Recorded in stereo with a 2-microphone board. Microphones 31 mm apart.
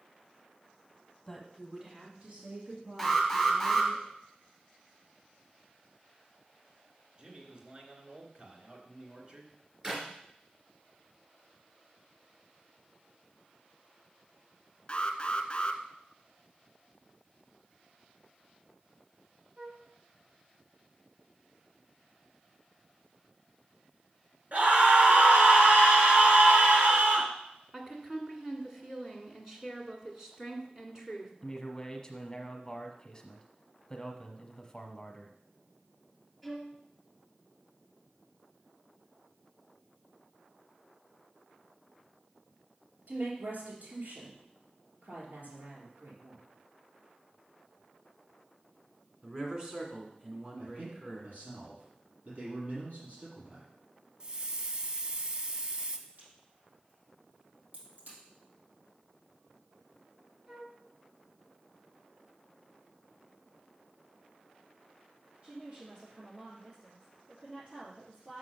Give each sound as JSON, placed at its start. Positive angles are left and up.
{"t": 1.3, "sound": "a woman speaking", "side_deg": 5, "distance_m": 1.7}
{"t": 3.0, "sound": "an alarm", "side_deg": -5, "distance_m": 2.0}
{"t": 7.2, "sound": "a man speaking", "side_deg": -30, "distance_m": 2.0}
{"t": 9.8, "sound": "a clap", "side_deg": -25, "distance_m": 2.5}
{"t": 14.9, "sound": "an alarm", "side_deg": 30, "distance_m": 1.3}
{"t": 19.6, "sound": "a flute", "side_deg": -60, "distance_m": 3.0}
{"t": 24.5, "sound": "a scream", "side_deg": -50, "distance_m": 3.0}
{"t": 27.7, "sound": "a woman speaking", "side_deg": -15, "distance_m": 1.9}
{"t": 31.4, "sound": "a man speaking", "side_deg": 20, "distance_m": 1.0}
{"t": 36.4, "sound": "a violin", "side_deg": -5, "distance_m": 3.5}
{"t": 43.1, "sound": "a woman speaking", "side_deg": -65, "distance_m": 4.0}
{"t": 49.2, "sound": "a man speaking", "side_deg": -25, "distance_m": 2.5}
{"t": 50.6, "sound": "a man speaking", "side_deg": -50, "distance_m": 5.5}
{"t": 54.2, "sound": "a hiss", "side_deg": -30, "distance_m": 0.7}
{"t": 56.1, "sound": "a crack", "side_deg": -55, "distance_m": 5.0}
{"t": 60.5, "sound": "a flute", "side_deg": -25, "distance_m": 1.3}
{"t": 65.4, "sound": "a woman speaking", "side_deg": -40, "distance_m": 3.0}